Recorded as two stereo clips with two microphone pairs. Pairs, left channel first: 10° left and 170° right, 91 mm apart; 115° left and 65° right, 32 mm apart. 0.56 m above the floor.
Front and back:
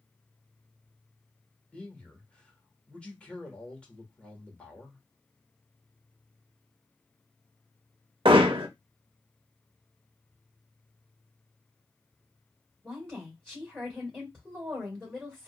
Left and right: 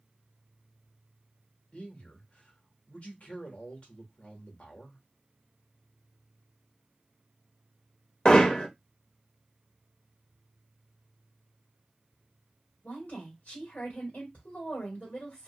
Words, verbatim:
Being here, would you care at all to look round the bower? One day she heard him imploring the little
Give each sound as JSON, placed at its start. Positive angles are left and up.
{"t": 1.7, "sound": "a man speaking", "azimuth_deg": 85, "distance_m": 1.6}
{"t": 8.2, "sound": "hammering", "azimuth_deg": 170, "distance_m": 0.7}
{"t": 12.8, "sound": "a woman speaking", "azimuth_deg": 105, "distance_m": 2.0}